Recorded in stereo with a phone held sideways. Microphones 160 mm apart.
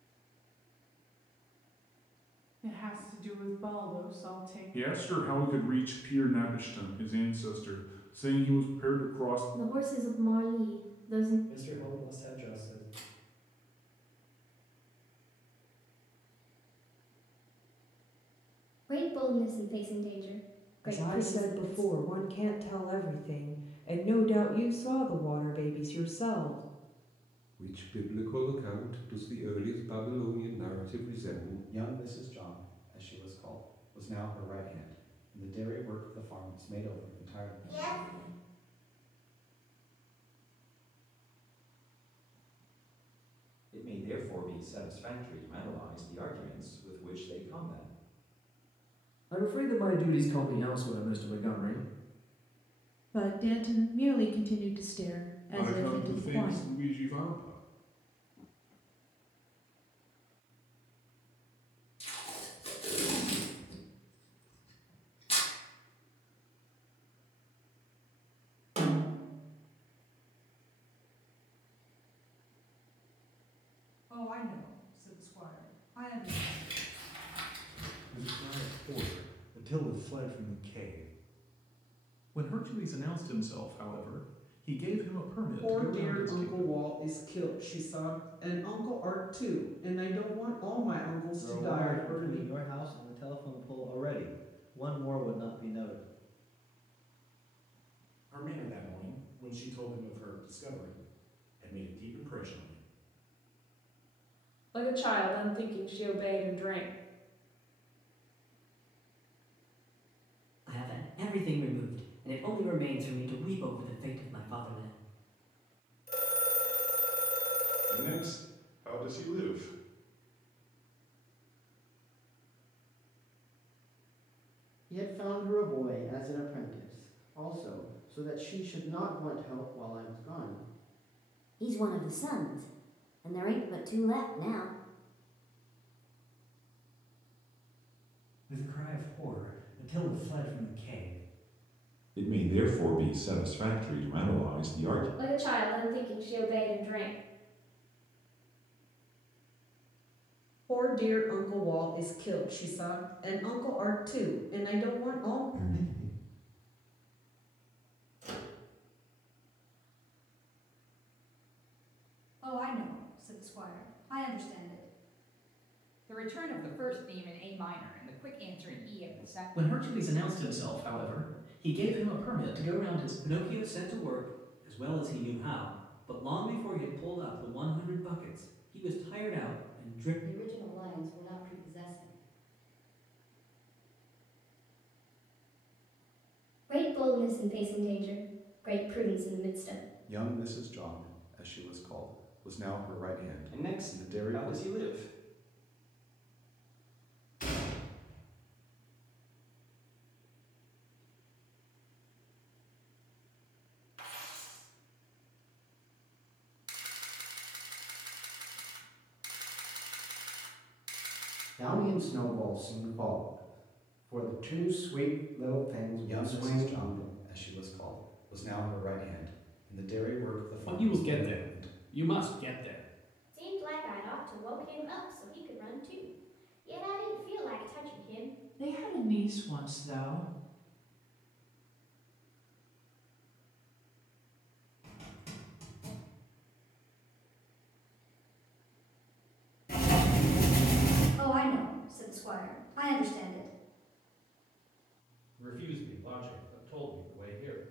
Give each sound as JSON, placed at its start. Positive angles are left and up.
{"t": 2.6, "sound": "a woman speaking", "side_deg": -10, "distance_m": 0.6}
{"t": 4.7, "sound": "a man speaking", "side_deg": 10, "distance_m": 0.7}
{"t": 9.5, "sound": "a woman speaking", "side_deg": -25, "distance_m": 0.6}
{"t": 11.5, "sound": "a man speaking", "side_deg": 50, "distance_m": 1.2}
{"t": 12.9, "sound": "a camera shutter", "side_deg": -35, "distance_m": 1.2}
{"t": 18.9, "sound": "a woman speaking", "side_deg": 25, "distance_m": 0.7}
{"t": 20.9, "sound": "a woman speaking", "side_deg": 40, "distance_m": 0.6}
{"t": 27.6, "sound": "a man speaking", "side_deg": -15, "distance_m": 0.6}
{"t": 31.7, "sound": "a man speaking", "side_deg": -30, "distance_m": 1.2}
{"t": 37.6, "sound": "a child speaking", "side_deg": -10, "distance_m": 1.5}
{"t": 43.7, "sound": "a man speaking", "side_deg": 0, "distance_m": 1.6}
{"t": 49.3, "sound": "a man speaking", "side_deg": 30, "distance_m": 0.6}
{"t": 53.1, "sound": "a woman speaking", "side_deg": 10, "distance_m": 0.5}
{"t": 55.5, "sound": "a man speaking", "side_deg": 55, "distance_m": 0.5}
{"t": 62.0, "sound": "tape being pulled", "side_deg": 40, "distance_m": 0.7}
{"t": 68.8, "sound": "a snare drum", "side_deg": -45, "distance_m": 0.9}
{"t": 74.1, "sound": "a woman speaking", "side_deg": 15, "distance_m": 1.1}
{"t": 76.2, "sound": "crumpling", "side_deg": -30, "distance_m": 0.9}
{"t": 78.1, "sound": "a man speaking", "side_deg": -30, "distance_m": 0.5}
{"t": 82.3, "sound": "a man speaking", "side_deg": 15, "distance_m": 0.6}
{"t": 85.6, "sound": "a woman speaking", "side_deg": 25, "distance_m": 1.0}
{"t": 91.4, "sound": "a man speaking", "side_deg": 30, "distance_m": 0.5}
{"t": 98.3, "sound": "a man speaking", "side_deg": -20, "distance_m": 1.1}
{"t": 104.7, "sound": "a woman speaking", "side_deg": 30, "distance_m": 0.7}
{"t": 110.7, "sound": "a man speaking", "side_deg": -30, "distance_m": 1.5}
{"t": 116.1, "sound": "a phone ringing", "side_deg": 70, "distance_m": 0.6}
{"t": 117.9, "sound": "a man speaking", "side_deg": -10, "distance_m": 1.7}
{"t": 124.9, "sound": "a man speaking", "side_deg": 5, "distance_m": 0.8}
{"t": 131.6, "sound": "a woman speaking", "side_deg": 25, "distance_m": 0.5}
{"t": 138.5, "sound": "a man speaking", "side_deg": 50, "distance_m": 1.4}
{"t": 142.2, "sound": "a man speaking", "side_deg": -35, "distance_m": 0.7}
{"t": 145.2, "sound": "a woman speaking", "side_deg": -25, "distance_m": 0.9}
{"t": 150.7, "sound": "a woman speaking", "side_deg": 25, "distance_m": 0.8}
{"t": 155.5, "sound": "breathing", "side_deg": -25, "distance_m": 1.6}
{"t": 158.2, "sound": "a microwave", "side_deg": -50, "distance_m": 0.8}
{"t": 162.4, "sound": "a woman speaking", "side_deg": -25, "distance_m": 1.3}
{"t": 166.1, "sound": "a woman speaking", "side_deg": -10, "distance_m": 0.8}
{"t": 169.6, "sound": "a man speaking", "side_deg": -40, "distance_m": 1.5}
{"t": 173.2, "sound": "a man speaking", "side_deg": -25, "distance_m": 1.6}
{"t": 180.2, "sound": "a woman speaking", "side_deg": 50, "distance_m": 1.1}
{"t": 186.7, "sound": "a woman speaking", "side_deg": -50, "distance_m": 2.0}
{"t": 190.1, "sound": "a man speaking", "side_deg": -15, "distance_m": 0.6}
{"t": 193.5, "sound": "a man speaking", "side_deg": -10, "distance_m": 0.9}
{"t": 197.4, "sound": "a gunshot", "side_deg": 60, "distance_m": 0.5}
{"t": 204.0, "sound": "a dropped coin", "side_deg": -40, "distance_m": 1.7}
{"t": 206.7, "sound": "a camera shutter", "side_deg": -25, "distance_m": 0.5}
{"t": 211.6, "sound": "a man speaking", "side_deg": -15, "distance_m": 1.3}
{"t": 216.1, "sound": "a man speaking", "side_deg": 70, "distance_m": 1.1}
{"t": 220.7, "sound": "a man speaking", "side_deg": 40, "distance_m": 0.6}
{"t": 223.3, "sound": "a woman speaking", "side_deg": -10, "distance_m": 2.0}
{"t": 228.6, "sound": "a woman speaking", "side_deg": 45, "distance_m": 1.1}
{"t": 234.8, "sound": "a zipper", "side_deg": -45, "distance_m": 1.4}
{"t": 239.7, "sound": "writing", "side_deg": 70, "distance_m": 0.6}
{"t": 241.2, "sound": "a woman speaking", "side_deg": -55, "distance_m": 1.5}
{"t": 245.4, "sound": "a man speaking", "side_deg": -55, "distance_m": 1.4}